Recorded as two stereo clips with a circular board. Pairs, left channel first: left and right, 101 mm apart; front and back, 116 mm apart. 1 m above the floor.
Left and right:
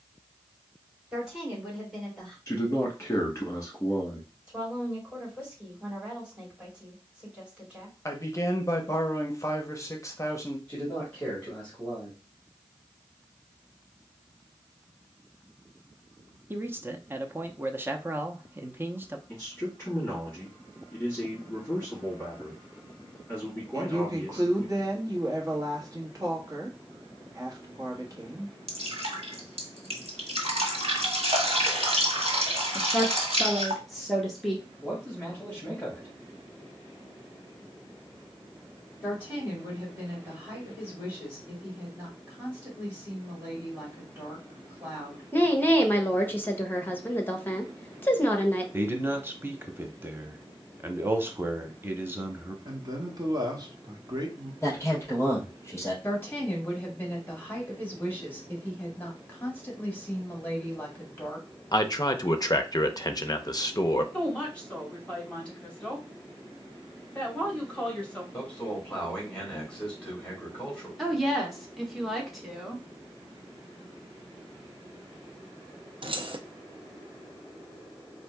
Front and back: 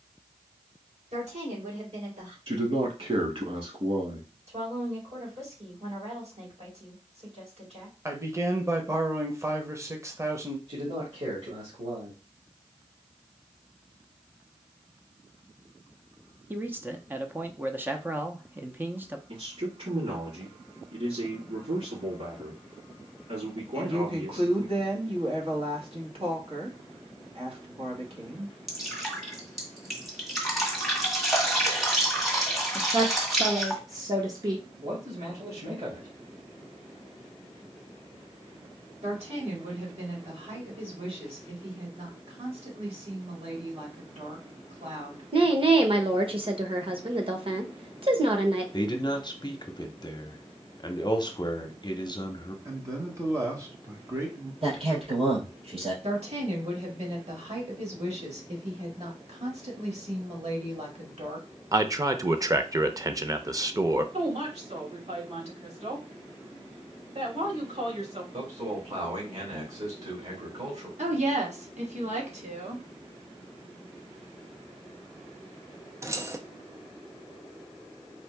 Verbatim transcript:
D'Artagnan would have been at the h- She did not care to ask why. swallowing a quart of whiskey when a rattlesnake bites you, suggested Jack. I began by borrowing five or six thousand. She did not care to ask why. He reached it at a point where the chaparral impinged up. In strict terminology, it is a reversible battery, as will be quite and you obvious. You conclude then, you everlasting talker, asked Barbicane. The sharp fellow, so to speak. What does Mantelish make of it? D'Artagnan would have been at the height of his wishes if he had not constantly seen Milady like a dark cloud. Nay, nay, my lord, she said to her husband, the Dauphin. 'Tis not a night. They did not speak of it there, and elsewhere it is unheard. And then at the last, a great... That can't go on, she said. D'Artagnan would have been at the height of his wishes if he had not constantly seen Milady like a dark... I tried to attract your attention at the store. So much so, replied Monte Cristo, that while you call yourself subsoil plowing and access to agricultural... Oh yes, if you like to.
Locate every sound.
1.1 s a woman speaking: 170° right, 3 m; by 2.4 s 175° left, 3 m
2.5 s a man speaking: 150° left, 1.9 m
4.5 s a woman speaking: 170° right, 3.5 m
8.1 s a man speaking: 130° left, 0.8 m
10.7 s a man speaking: 165° left, 1.9 m
16.5 s a man speaking: 130° right, 0.6 m
19.3 s a man speaking: 160° left, 3 m
23.7 s a woman speaking: 145° right, 1.5 m
28.7 s dripping: 90° right, 1.4 m
32.8 s a woman speaking: straight behind, 0.8 m
34.8 s a man speaking: 165° left, 2.0 m
39.0 s a woman speaking: 165° right, 3 m
45.3 s a woman speaking: 155° left, 1.0 m
48.7 s a man speaking: 30° right, 0.8 m
52.6 s a man speaking: 125° right, 1.3 m
54.6 s a man speaking: 155° left, 3 m
56.0 s a woman speaking: 160° left, 1.7 m
61.7 s a man speaking: 130° left, 0.6 m
64.1 s a woman speaking: 170° left, 2.5 m
68.3 s a man speaking: 170° left, 2 m
71.0 s a woman speaking: straight behind, 1.4 m
76.0 s keys jangling: 115° right, 0.6 m